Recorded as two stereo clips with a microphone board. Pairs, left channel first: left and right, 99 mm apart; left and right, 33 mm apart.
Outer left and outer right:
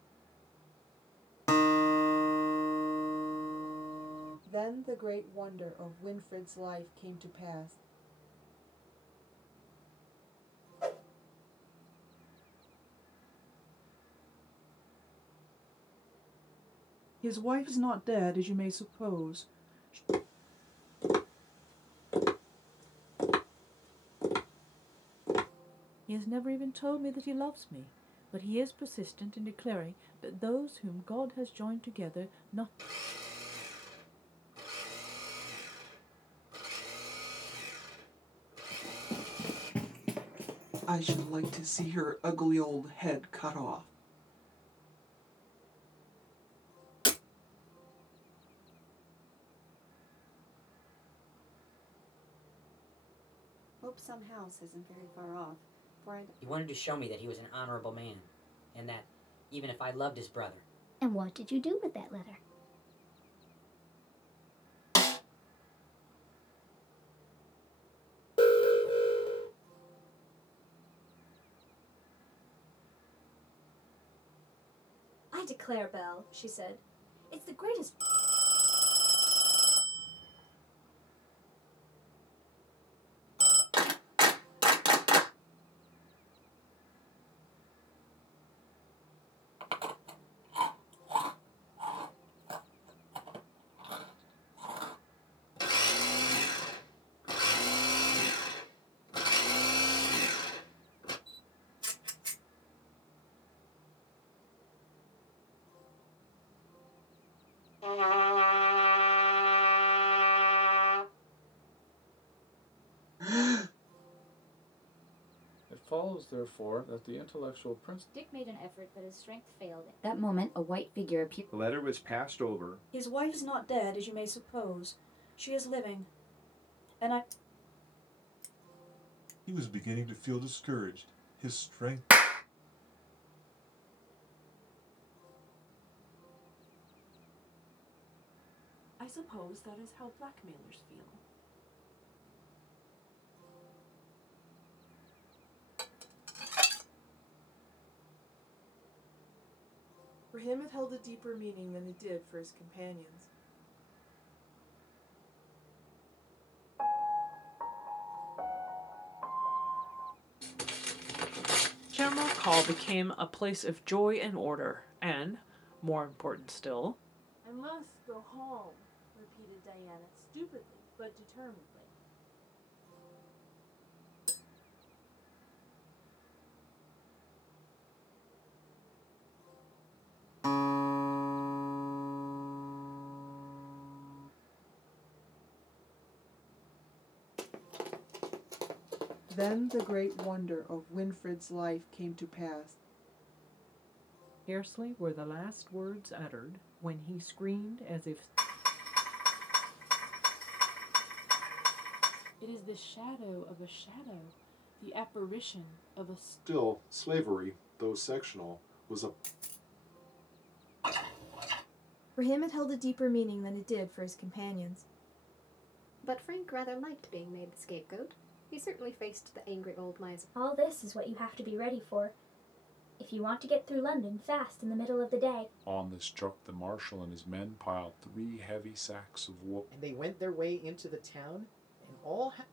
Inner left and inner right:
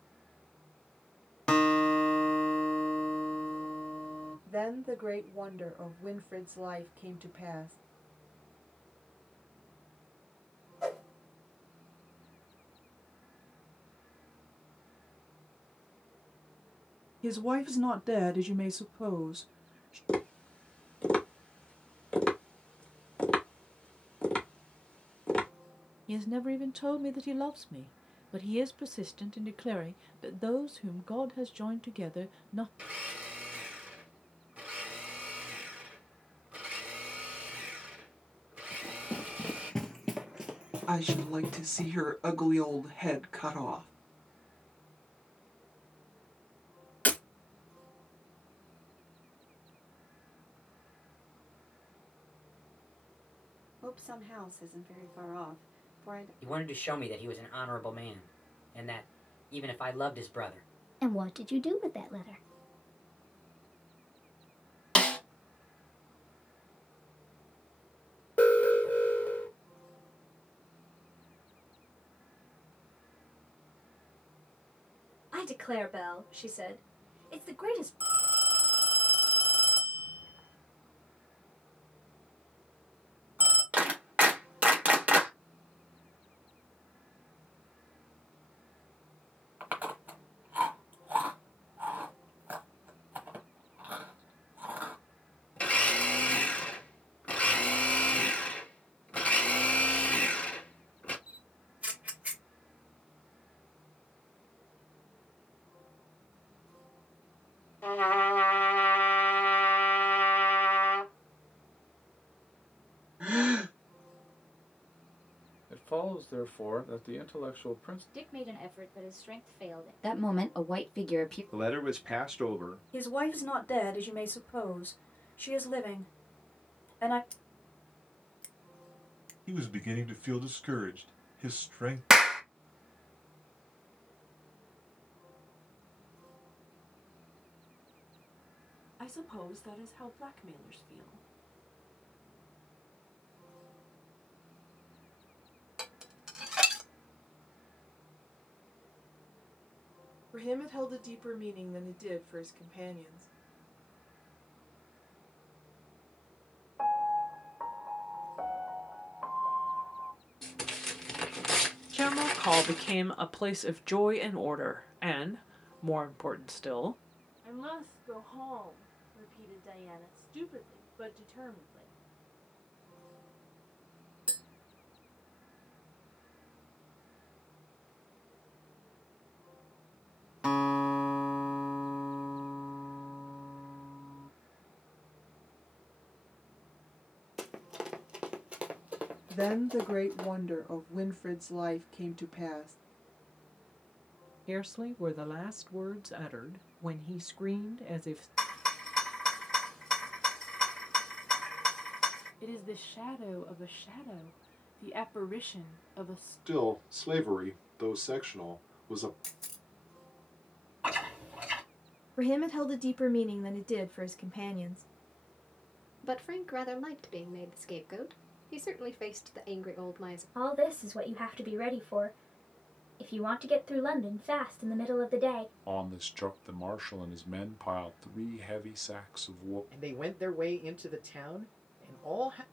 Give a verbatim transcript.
Then the great wonder of Winfried's life came to pass. His wife is not dead, as you may suppose. He has never even told me that he loves me, but he is persistent in declaring that those whom God has joined together not... I should like to see her ugly old head cut off. Hope some house isn't very far off. For I... He wanted to show me that he was an honorable man, and that even if I loved his brother... And what did you do with that letter? I declare, Belle, she said, it's the greatest... It follows, therefore, that the intellectual prince... Dick made an effort, but his strength failed. At that moment, a white figure appeared. The letter was passed over. His wife is not dead, as you may suppose. She is living. And I... He was beginning to feel discouraged. His strength... I suppose that is how blackmailers feel. For him it held a deeper meaning than it did for his companions. Shamrock Hall became a place of joy and order, and, more important still... I must go home, repeated Diana, stupidly but determinedly. Then the great wonder of Winfried's life came to pass. Scarcely were the last words uttered when he screamed as if... It is the shadow of a shadow, the apparition of a... Still, slavery, though sectional, was a... For him it held a deeper meaning than it did for his companions. But Frank rather liked being made the scapegoat. He certainly faced the angry old miser. All this is what you have to be ready for, if you want to get through London fast in the middle of the day. On this truck, the marshal and his men piled three heavy sacks of wool. And they went their way into the town, and all... Ha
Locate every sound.
1.5 s a guitar: 25° left (ahead or behind), 0.8 m
4.5 s a woman speaking: 55° right (ahead or behind), 0.9 m
10.8 s a whoosh: 5° right (ahead or behind), 1.0 m
17.2 s a woman speaking: 10° right (ahead or behind), 0.6 m
20.1 s tapping: 30° left (ahead or behind), 1.1 m
26.1 s a woman speaking: 20° right (ahead or behind), 0.5 m
32.8 s a blender: 40° right (ahead or behind), 1.4 m
38.7 s running footsteps: 50° left (ahead or behind), 1.0 m; by 41.9 s 50° right (ahead or behind), 1.4 m
40.9 s a woman speaking: 5° right (ahead or behind), 1.4 m
47.0 s breaking glass: 50° left (ahead or behind), 1.0 m
53.8 s a woman speaking: 35° right (ahead or behind), 1.4 m
56.4 s a man speaking: 60° left (ahead or behind), 1.2 m
61.0 s a woman speaking: 5° right (ahead or behind), 0.5 m
65.0 s a snare drum: 30° left (ahead or behind), 0.8 m
68.4 s an alarm: 55° left (ahead or behind), 0.8 m
75.3 s a woman speaking: 35° right (ahead or behind), 1.7 m
78.0 s a phone ringing: 70° right (ahead or behind), 1.2 m
83.7 s a clap: 45° right (ahead or behind), 1.2 m
89.6 s chewing: 60° right (ahead or behind), 0.9 m
95.6 s a blender: 40° left (ahead or behind), 0.9 m
101.3 s a camera shutter: 45° right (ahead or behind), 1.4 m
107.8 s a trumpet: 75° left (ahead or behind), 1.1 m
113.2 s a gasp: 30° right (ahead or behind), 0.8 m
115.7 s a man speaking: 50° left (ahead or behind), 1.0 m
118.1 s a woman speaking: 25° right (ahead or behind), 1.9 m
120.0 s a woman speaking: 15° left (ahead or behind), 1.1 m
121.5 s a man speaking: 20° right (ahead or behind), 0.6 m
122.9 s a woman speaking: 70° left (ahead or behind), 1.2 m
127.3 s scissors: 35° left (ahead or behind), 0.5 m
129.5 s a man speaking: 45° right (ahead or behind), 0.9 m
132.1 s a clap: 15° right (ahead or behind), 0.6 m
139.0 s a woman speaking: centre (ahead or behind), 1.1 m
145.8 s dishes clattering: 20° right (ahead or behind), 0.7 m
150.3 s a woman speaking: 25° right (ahead or behind), 1.4 m
156.8 s a piano: 15° right (ahead or behind), 0.7 m
160.4 s tearing paper: 10° left (ahead or behind), 1.0 m
161.9 s a woman speaking: centre (ahead or behind), 0.6 m
167.4 s a woman speaking: 30° right (ahead or behind), 1.4 m
174.3 s tapping: 40° right (ahead or behind), 1.2 m
180.4 s a guitar: 25° right (ahead or behind), 1.2 m
187.4 s running footsteps: 5° right (ahead or behind), 0.7 m; by 190.3 s 50° right (ahead or behind), 1.5 m
189.3 s a woman speaking: 5° left (ahead or behind), 1.0 m
194.5 s a woman speaking: 15° right (ahead or behind), 0.5 m
198.4 s a rattle: 15° left (ahead or behind), 1.3 m
202.4 s a woman speaking: 60° left (ahead or behind), 0.9 m
206.5 s a man speaking: 30° right (ahead or behind), 1.5 m
209.2 s a camera shutter: 5° left (ahead or behind), 1.4 m
210.8 s chewing: 45° right (ahead or behind), 1.5 m
212.2 s a woman speaking: 30° left (ahead or behind), 0.5 m
216.0 s a woman speaking: 20° left (ahead or behind), 0.8 m
220.3 s a woman speaking: 35° right (ahead or behind), 1.0 m
225.7 s a man speaking: centre (ahead or behind), 0.8 m
229.7 s a man speaking: 35° right (ahead or behind), 0.7 m